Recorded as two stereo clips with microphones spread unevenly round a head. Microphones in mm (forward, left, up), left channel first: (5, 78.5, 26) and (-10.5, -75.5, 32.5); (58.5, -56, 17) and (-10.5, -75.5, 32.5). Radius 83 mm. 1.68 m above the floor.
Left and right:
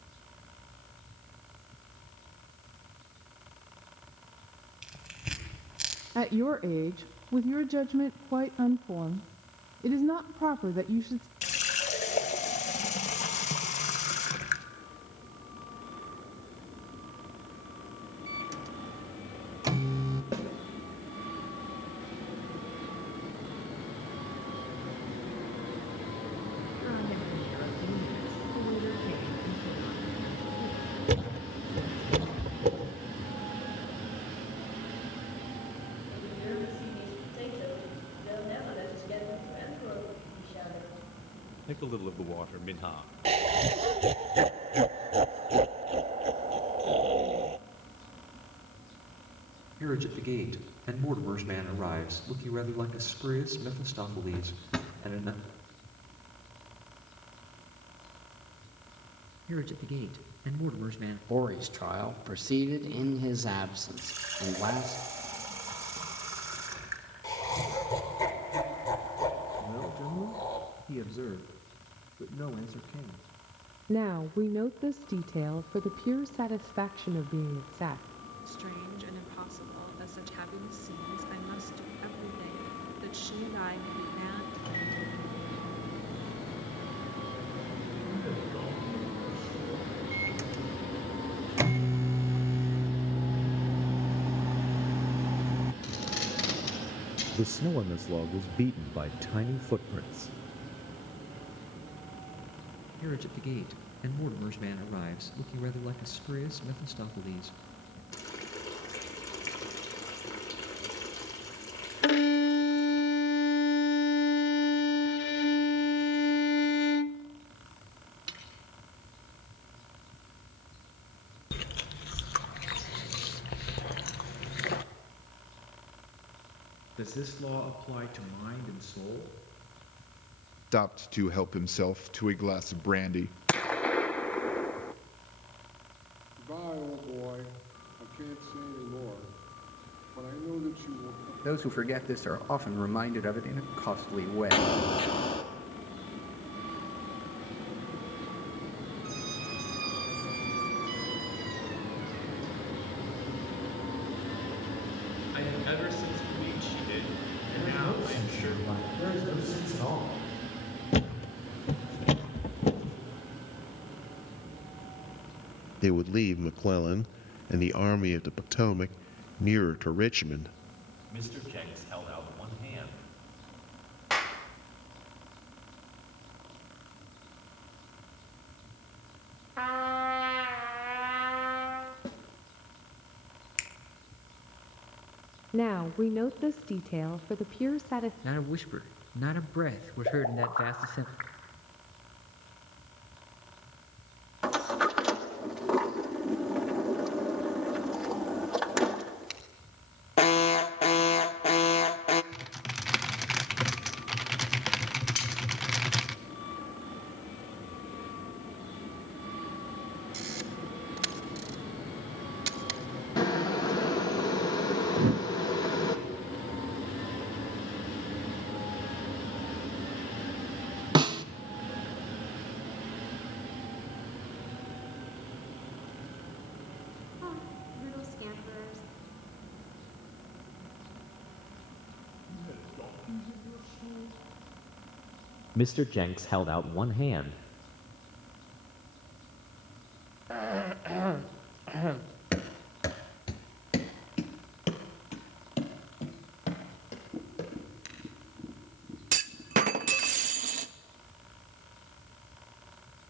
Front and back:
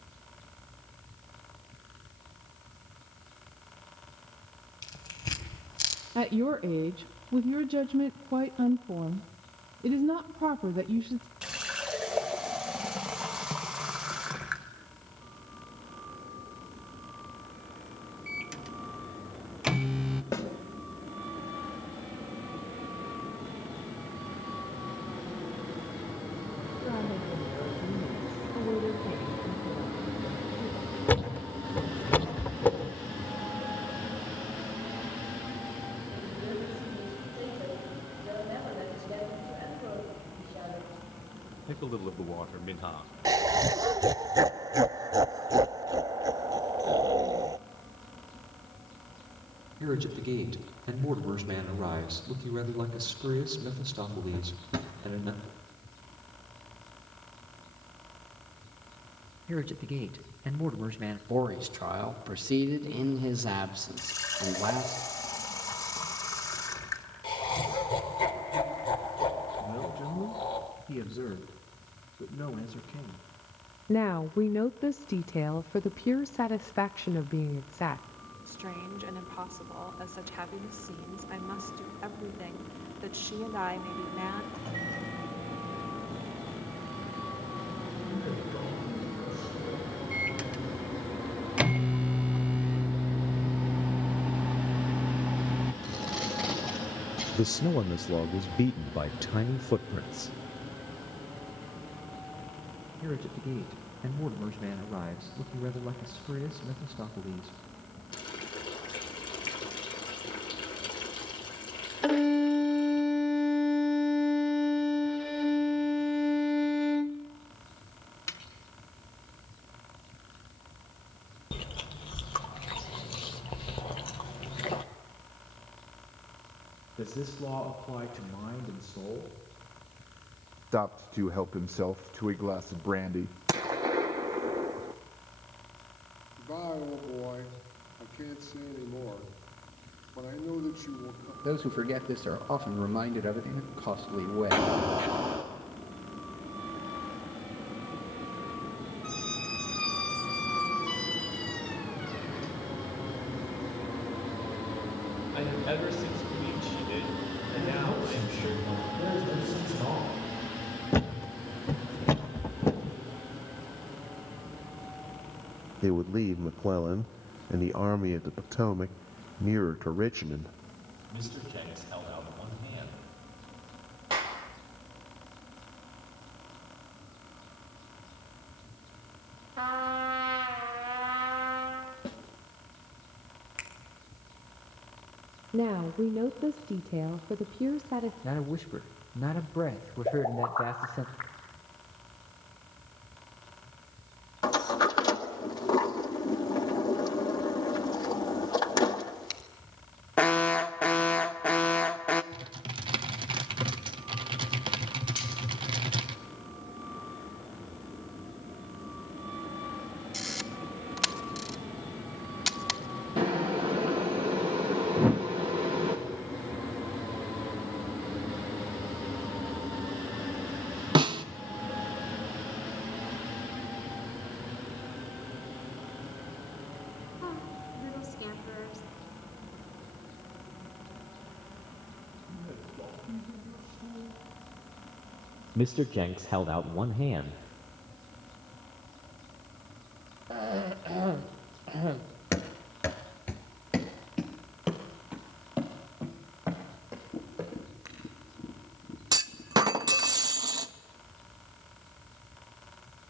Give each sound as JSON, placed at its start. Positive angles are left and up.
{"t": 4.8, "sound": "tearing paper", "azimuth_deg": -10, "distance_m": 3.0}
{"t": 6.2, "sound": "a woman speaking", "azimuth_deg": -165, "distance_m": 0.6}
{"t": 11.4, "sound": "a running tap", "azimuth_deg": 125, "distance_m": 1.0}
{"t": 18.3, "sound": "a microwave", "azimuth_deg": -130, "distance_m": 0.7}
{"t": 20.3, "sound": "a snare drum", "azimuth_deg": -30, "distance_m": 3.5}
{"t": 26.6, "sound": "a woman speaking", "azimuth_deg": 75, "distance_m": 3.0}
{"t": 31.1, "sound": "a thud", "azimuth_deg": -50, "distance_m": 2.5}
{"t": 36.1, "sound": "a woman speaking", "azimuth_deg": 135, "distance_m": 8.5}
{"t": 41.7, "sound": "a man speaking", "azimuth_deg": 30, "distance_m": 1.2}
{"t": 43.2, "sound": "laughter", "azimuth_deg": -145, "distance_m": 0.5}
{"t": 49.8, "sound": "a man speaking", "azimuth_deg": -170, "distance_m": 4.5}
{"t": 54.3, "sound": "a drawer", "azimuth_deg": 170, "distance_m": 2.0}
{"t": 59.5, "sound": "a man speaking", "azimuth_deg": -105, "distance_m": 1.5}
{"t": 61.3, "sound": "a man speaking", "azimuth_deg": -160, "distance_m": 2.5}
{"t": 64.0, "sound": "a running tap", "azimuth_deg": -25, "distance_m": 3.5}
{"t": 67.2, "sound": "laughter", "azimuth_deg": 15, "distance_m": 5.0}
{"t": 69.6, "sound": "a man speaking", "azimuth_deg": 15, "distance_m": 2.5}
{"t": 73.9, "sound": "a woman speaking", "azimuth_deg": -35, "distance_m": 0.6}
{"t": 78.5, "sound": "a woman speaking", "azimuth_deg": -110, "distance_m": 2.5}
{"t": 84.5, "sound": "a microwave", "azimuth_deg": 145, "distance_m": 5.0}
{"t": 88.0, "sound": "a man speaking", "azimuth_deg": -10, "distance_m": 8.0}
{"t": 90.1, "sound": "a microwave", "azimuth_deg": -150, "distance_m": 0.6}
{"t": 95.8, "sound": "tape being pulled", "azimuth_deg": 105, "distance_m": 7.0}
{"t": 97.3, "sound": "a man speaking", "azimuth_deg": -20, "distance_m": 0.6}
{"t": 103.0, "sound": "a man speaking", "azimuth_deg": 115, "distance_m": 1.5}
{"t": 108.1, "sound": "a running tap", "azimuth_deg": 15, "distance_m": 4.0}
{"t": 112.0, "sound": "a violin", "azimuth_deg": 105, "distance_m": 0.6}
{"t": 118.3, "sound": "a snare drum", "azimuth_deg": -35, "distance_m": 4.0}
{"t": 121.5, "sound": "chewing", "azimuth_deg": 60, "distance_m": 1.1}
{"t": 127.0, "sound": "a man speaking", "azimuth_deg": 75, "distance_m": 2.5}
{"t": 130.7, "sound": "a man speaking", "azimuth_deg": 120, "distance_m": 0.5}
{"t": 133.5, "sound": "a gunshot", "azimuth_deg": 165, "distance_m": 1.0}
{"t": 136.4, "sound": "a man speaking", "azimuth_deg": -20, "distance_m": 4.0}
{"t": 141.4, "sound": "a man speaking", "azimuth_deg": 160, "distance_m": 1.6}
{"t": 144.5, "sound": "an explosion", "azimuth_deg": 140, "distance_m": 2.0}
{"t": 149.0, "sound": "a squeak", "azimuth_deg": -65, "distance_m": 2.5}
{"t": 155.3, "sound": "a woman speaking", "azimuth_deg": 75, "distance_m": 6.0}
{"t": 157.6, "sound": "a man speaking", "azimuth_deg": 155, "distance_m": 9.0}
{"t": 160.9, "sound": "a thud", "azimuth_deg": 80, "distance_m": 1.2}
{"t": 165.8, "sound": "a man speaking", "azimuth_deg": 125, "distance_m": 0.5}
{"t": 171.1, "sound": "a man speaking", "azimuth_deg": -175, "distance_m": 8.5}
{"t": 174.1, "sound": "a clap", "azimuth_deg": 175, "distance_m": 3.0}
{"t": 179.6, "sound": "a trumpet", "azimuth_deg": -175, "distance_m": 4.0}
{"t": 182.1, "sound": "a snare drum", "azimuth_deg": 15, "distance_m": 2.5}
{"t": 183.6, "sound": "a finger snap", "azimuth_deg": 120, "distance_m": 1.2}
{"t": 185.5, "sound": "a woman speaking", "azimuth_deg": 170, "distance_m": 0.9}
{"t": 188.2, "sound": "a man speaking", "azimuth_deg": 85, "distance_m": 1.5}
{"t": 190.1, "sound": "a pop", "azimuth_deg": 45, "distance_m": 4.0}
{"t": 194.4, "sound": "a sliding door", "azimuth_deg": -10, "distance_m": 2.0}
{"t": 200.2, "sound": "an alarm", "azimuth_deg": 65, "distance_m": 0.9}
{"t": 202.3, "sound": "typing on a keyboard", "azimuth_deg": 175, "distance_m": 0.8}
{"t": 205.2, "sound": "cutlery clinking", "azimuth_deg": 60, "distance_m": 1.8}
{"t": 210.1, "sound": "a camera shutter", "azimuth_deg": -80, "distance_m": 2.0}
{"t": 213.2, "sound": "boiling", "azimuth_deg": 150, "distance_m": 3.0}
{"t": 215.0, "sound": "a whoosh", "azimuth_deg": -100, "distance_m": 0.7}
{"t": 220.9, "sound": "a snare drum", "azimuth_deg": -160, "distance_m": 0.9}
{"t": 227.2, "sound": "a woman speaking", "azimuth_deg": -25, "distance_m": 5.0}
{"t": 232.3, "sound": "a man speaking", "azimuth_deg": 145, "distance_m": 4.0}
{"t": 235.6, "sound": "a man speaking", "azimuth_deg": 150, "distance_m": 0.8}
{"t": 240.3, "sound": "a cough", "azimuth_deg": -175, "distance_m": 1.4}
{"t": 242.3, "sound": "running footsteps", "azimuth_deg": 5, "distance_m": 1.7}
{"t": 247.1, "sound": "tapping", "azimuth_deg": -10, "distance_m": 3.0}
{"t": 249.1, "sound": "a clunk", "azimuth_deg": -140, "distance_m": 0.9}